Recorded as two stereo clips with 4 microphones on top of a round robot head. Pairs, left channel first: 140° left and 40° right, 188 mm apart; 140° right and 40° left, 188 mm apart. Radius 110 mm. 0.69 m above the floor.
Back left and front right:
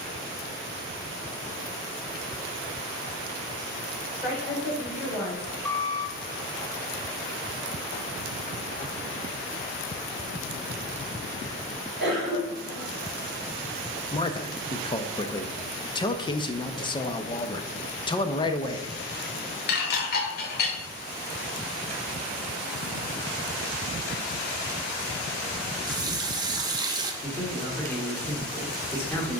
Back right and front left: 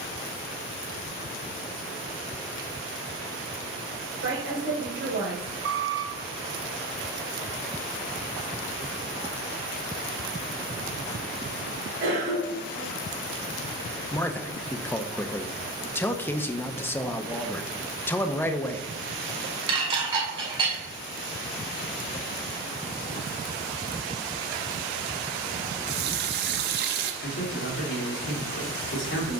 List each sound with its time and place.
4.2 s a woman speaking: 55° left, 3 m; by 5.5 s 80° left, 2.5 m
5.7 s a squeak: 65° left, 0.9 m
12.0 s a cough: 55° left, 3.5 m
14.1 s a man speaking: 155° left, 0.6 m
19.7 s dishes clattering: 105° left, 1.4 m
25.9 s a running tap: 25° left, 0.7 m
27.2 s a man speaking: 140° right, 1.8 m